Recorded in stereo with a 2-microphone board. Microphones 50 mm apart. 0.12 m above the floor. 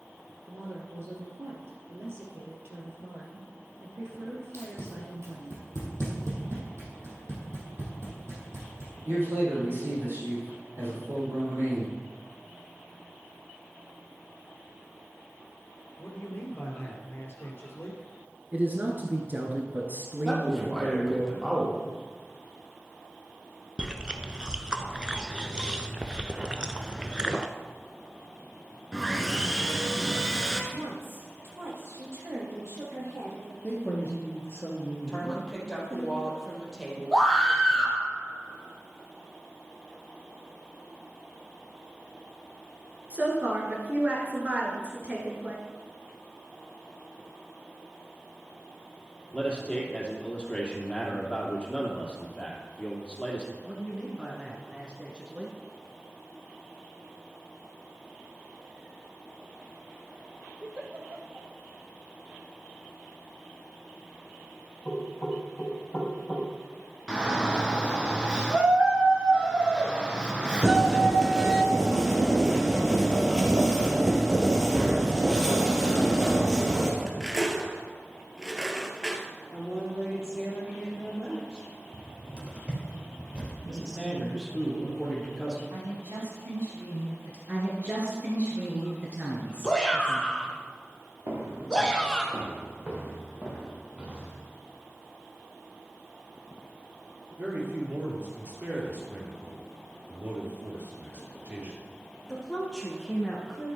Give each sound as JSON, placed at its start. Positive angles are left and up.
{"t": 0.5, "sound": "a woman speaking", "side_deg": -60, "distance_m": 2.5}
{"t": 4.5, "sound": "tape being pulled", "side_deg": -65, "distance_m": 4.0}
{"t": 9.1, "sound": "a man speaking", "side_deg": -50, "distance_m": 4.0}
{"t": 16.0, "sound": "a man speaking", "side_deg": 55, "distance_m": 2.5}
{"t": 18.5, "sound": "a man speaking", "side_deg": -40, "distance_m": 1.3}
{"t": 20.2, "sound": "a man speaking", "side_deg": -10, "distance_m": 3.5}
{"t": 23.8, "sound": "chewing", "side_deg": -20, "distance_m": 0.6}
{"t": 28.9, "sound": "sawing", "side_deg": -10, "distance_m": 1.4}
{"t": 30.7, "sound": "a woman speaking", "side_deg": -70, "distance_m": 3.5}
{"t": 33.6, "sound": "a man speaking", "side_deg": 40, "distance_m": 2.5}
{"t": 35.1, "sound": "a woman speaking", "side_deg": -5, "distance_m": 4.0}
{"t": 37.1, "sound": "a scream", "side_deg": -10, "distance_m": 3.5}
{"t": 43.1, "sound": "a woman speaking", "side_deg": -35, "distance_m": 2.0}
{"t": 49.3, "sound": "a man speaking", "side_deg": 20, "distance_m": 3.0}
{"t": 53.6, "sound": "a man speaking", "side_deg": -15, "distance_m": 1.7}
{"t": 60.6, "sound": "a giggle", "side_deg": -25, "distance_m": 1.7}
{"t": 64.8, "sound": "knocking", "side_deg": 20, "distance_m": 4.0}
{"t": 67.1, "sound": "a shout", "side_deg": -20, "distance_m": 1.7}
{"t": 70.6, "sound": "boiling", "side_deg": -10, "distance_m": 2.5}
{"t": 77.0, "sound": "cutlery clinking", "side_deg": 0, "distance_m": 1.3}
{"t": 79.5, "sound": "a woman speaking", "side_deg": 10, "distance_m": 4.0}
{"t": 81.9, "sound": "a cupboard door", "side_deg": -20, "distance_m": 3.0}
{"t": 83.7, "sound": "a man speaking", "side_deg": -15, "distance_m": 3.0}
{"t": 85.7, "sound": "a woman speaking", "side_deg": -60, "distance_m": 4.0}
{"t": 87.5, "sound": "a woman speaking", "side_deg": -35, "distance_m": 2.0}
{"t": 89.6, "sound": "a shout", "side_deg": 15, "distance_m": 1.6}
{"t": 91.3, "sound": "footsteps", "side_deg": -50, "distance_m": 3.5}
{"t": 97.4, "sound": "a man speaking", "side_deg": -40, "distance_m": 3.0}
{"t": 102.3, "sound": "a woman speaking", "side_deg": -5, "distance_m": 2.5}